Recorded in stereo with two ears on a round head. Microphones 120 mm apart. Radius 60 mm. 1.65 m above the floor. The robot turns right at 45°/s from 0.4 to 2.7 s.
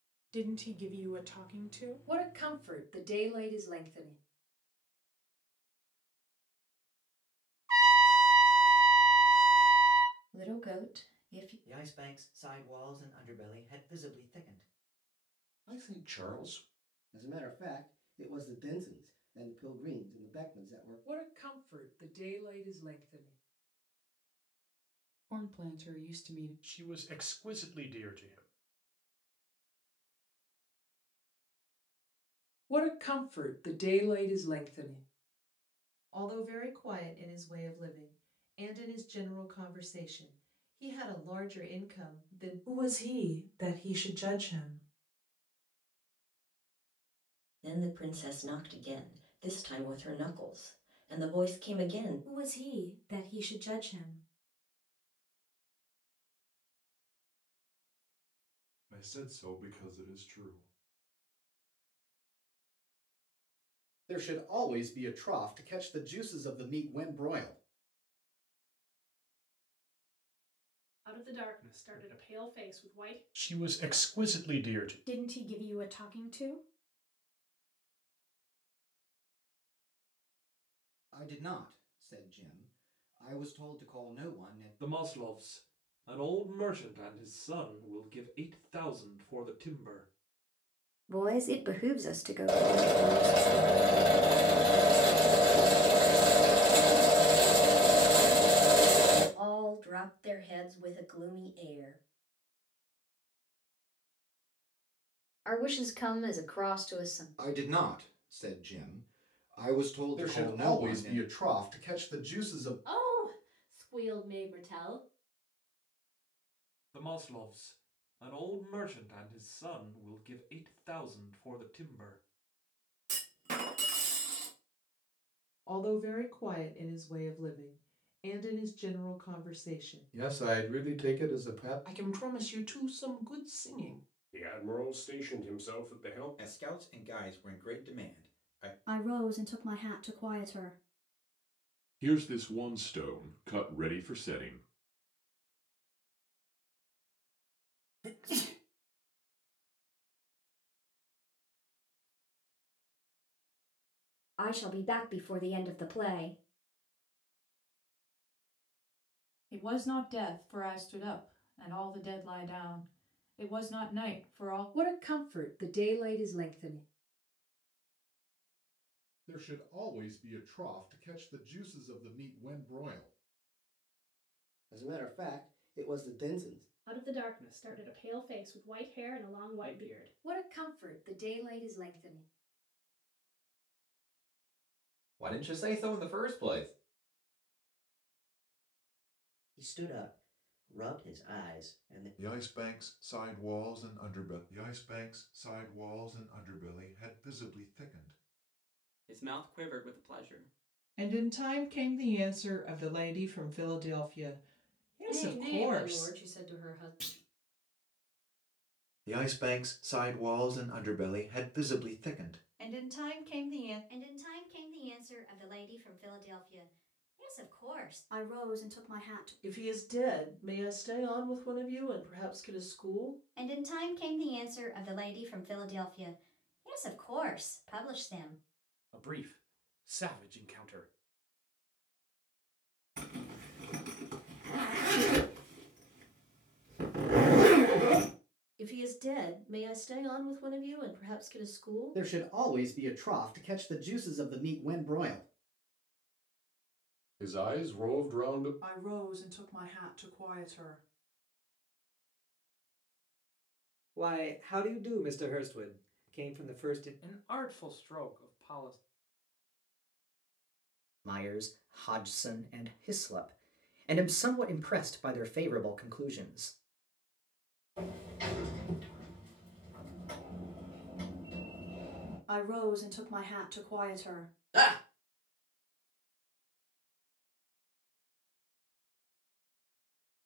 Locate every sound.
0.3 s a woman speaking: 145° right, 0.8 m; by 2.0 s 70° right, 0.8 m
2.1 s a woman speaking: 75° right (ahead or behind), 1.9 m; by 4.2 s 65° right (ahead or behind), 1.9 m
7.7 s a trumpet: 30° right (ahead or behind), 1.3 m
10.3 s a woman speaking: 60° right (ahead or behind), 1.4 m
11.7 s a man speaking: 70° right (ahead or behind), 1.7 m
15.7 s a man speaking: 55° right (ahead or behind), 1.1 m
17.1 s a man speaking: 75° right (ahead or behind), 2 m
21.1 s a woman speaking: 70° right (ahead or behind), 1.6 m
25.3 s a woman speaking: 50° right (ahead or behind), 0.8 m
26.6 s a man speaking: 10° right (ahead or behind), 0.7 m
32.7 s a woman speaking: 50° left (ahead or behind), 0.8 m
36.1 s a woman speaking: 80° right, 1.5 m
42.7 s a woman speaking: 30° right (ahead or behind), 1.1 m
47.6 s a woman speaking: 70° right (ahead or behind), 1.8 m
52.2 s a woman speaking: 60° right (ahead or behind), 2 m
58.9 s a man speaking: 75° right (ahead or behind), 2 m
64.1 s a man speaking: 80° right, 1.3 m
71.0 s a woman speaking: 75° right (ahead or behind), 2.0 m
73.3 s a man speaking: 50° right (ahead or behind), 0.9 m
75.1 s a woman speaking: 10° left (ahead or behind), 0.6 m
81.1 s a man speaking: 65° right (ahead or behind), 1.5 m
84.8 s a man speaking: 75° right (ahead or behind), 1.4 m
91.1 s a woman speaking: 20° right (ahead or behind), 0.5 m
92.5 s a drill: 40° right (ahead or behind), 1.1 m
99.3 s a woman speaking: 65° right (ahead or behind), 1.2 m
105.5 s a woman speaking: 10° left (ahead or behind), 1.0 m
107.4 s a man speaking: 85° right, 2 m
110.2 s a man speaking: 75° right (ahead or behind), 2.5 m
112.8 s a woman speaking: 75° right (ahead or behind), 0.9 m
116.9 s a man speaking: 10° left (ahead or behind), 0.7 m
123.1 s a clunk: 60° right (ahead or behind), 0.6 m
125.7 s a woman speaking: 25° left (ahead or behind), 0.6 m
130.1 s a man speaking: 70° right (ahead or behind), 1.5 m
131.8 s a woman speaking: 10° right (ahead or behind), 1.1 m
134.3 s a man speaking: 10° left (ahead or behind), 1.0 m
136.4 s a man speaking: 40° left (ahead or behind), 0.6 m
138.9 s a woman speaking: 55° right (ahead or behind), 1.6 m
142.0 s a man speaking: 55° right (ahead or behind), 1.4 m
148.0 s a sneeze: 25° right (ahead or behind), 0.6 m
154.4 s a woman speaking: 45° left (ahead or behind), 0.5 m
159.5 s a woman speaking: 25° left (ahead or behind), 1.1 m
164.7 s a woman speaking: 60° right (ahead or behind), 1.3 m
169.3 s a man speaking: 60° right (ahead or behind), 2 m
174.7 s a man speaking: 35° right (ahead or behind), 0.9 m
176.9 s a woman speaking: 70° right (ahead or behind), 0.8 m
180.2 s a woman speaking: 80° right, 2.0 m
185.2 s a man speaking: 50° right (ahead or behind), 1.2 m
189.6 s a man speaking: 60° right (ahead or behind), 1.6 m
192.2 s a man speaking: 35° left (ahead or behind), 0.7 m
194.5 s a man speaking: 85° right, 2 m
199.1 s a man speaking: 65° right (ahead or behind), 0.9 m
201.0 s a woman speaking: 60° right (ahead or behind), 1.7 m
205.1 s a woman speaking: 65° right (ahead or behind), 1.3 m
207.0 s a clunk: 5° right (ahead or behind), 0.6 m
209.1 s a man speaking: 60° right (ahead or behind), 1.3 m
212.6 s a woman speaking: 5° right (ahead or behind), 1.1 m
213.9 s a woman speaking: 75° right (ahead or behind), 2 m
218.1 s a woman speaking: 80° right, 1.7 m
219.4 s a woman speaking: 75° right (ahead or behind), 2 m
223.4 s a woman speaking: 5° right (ahead or behind), 1.2 m
228.9 s a man speaking: 70° right (ahead or behind), 0.6 m
233.0 s a zipper: 85° right, 2.5 m
238.6 s a woman speaking: 65° right (ahead or behind), 0.9 m
241.9 s a man speaking: 60° right (ahead or behind), 0.6 m
247.2 s a man speaking: 35° right (ahead or behind), 1.0 m
248.6 s a woman speaking: 80° right, 2.5 m
254.0 s a man speaking: 50° right (ahead or behind), 0.9 m
257.0 s a man speaking: 30° left (ahead or behind), 0.5 m
261.1 s a man speaking: 75° right (ahead or behind), 0.6 m
267.8 s a sliding door: 50° right (ahead or behind), 2 m
272.3 s a woman speaking: 70° right (ahead or behind), 1.9 m
274.5 s a shout: 70° right (ahead or behind), 1.7 m